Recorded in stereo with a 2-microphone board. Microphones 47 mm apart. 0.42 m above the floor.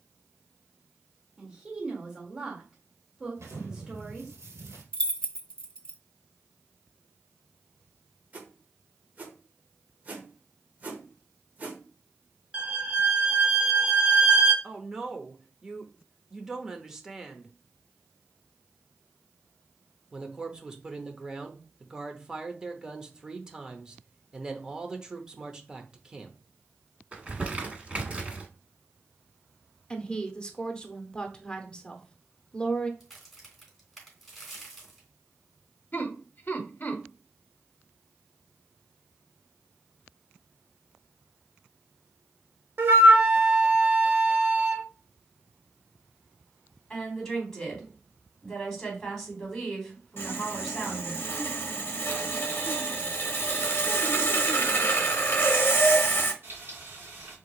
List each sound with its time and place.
1.4 s a woman speaking: 15° right (ahead or behind), 1.6 m
3.4 s an explosion: 80° right, 2 m
4.9 s keys jangling: 20° left (ahead or behind), 0.5 m
8.3 s a whoosh: 35° right (ahead or behind), 1.2 m
12.5 s a violin: 25° right (ahead or behind), 0.8 m
14.6 s a woman speaking: 10° right (ahead or behind), 0.8 m
20.1 s a man speaking: 15° right (ahead or behind), 0.8 m
27.1 s crumpling: 25° right (ahead or behind), 1.1 m
29.9 s a woman speaking: 15° left (ahead or behind), 0.8 m
33.0 s a crack: 5° left (ahead or behind), 3 m
35.9 s laughter: 45° left (ahead or behind), 0.9 m
42.8 s a flute: 45° right (ahead or behind), 0.7 m
46.9 s a woman speaking: 10° left (ahead or behind), 3 m
50.2 s sawing: 45° left (ahead or behind), 0.8 m
56.4 s frying: 50° right (ahead or behind), 2.5 m